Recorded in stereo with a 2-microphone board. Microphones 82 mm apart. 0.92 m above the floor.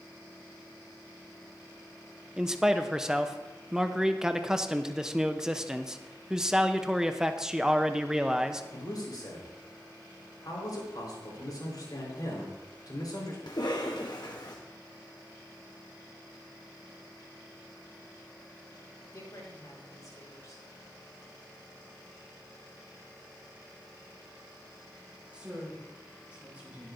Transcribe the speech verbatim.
In spite of herself, Marguerite got accustomed to this new existence, whose salutary effects she already realized. And Lucy said, how was it possible to misunderstand him, to misunderstand... Sir,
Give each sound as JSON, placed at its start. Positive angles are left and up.
{"t": 2.4, "sound": "a man speaking", "side_deg": -5, "distance_m": 0.7}
{"t": 8.7, "sound": "a man speaking", "side_deg": 60, "distance_m": 4.0}
{"t": 13.5, "sound": "a cough", "side_deg": 60, "distance_m": 1.0}
{"t": 19.1, "sound": "a woman speaking", "side_deg": 45, "distance_m": 6.0}
{"t": 25.3, "sound": "a woman speaking", "side_deg": -15, "distance_m": 5.0}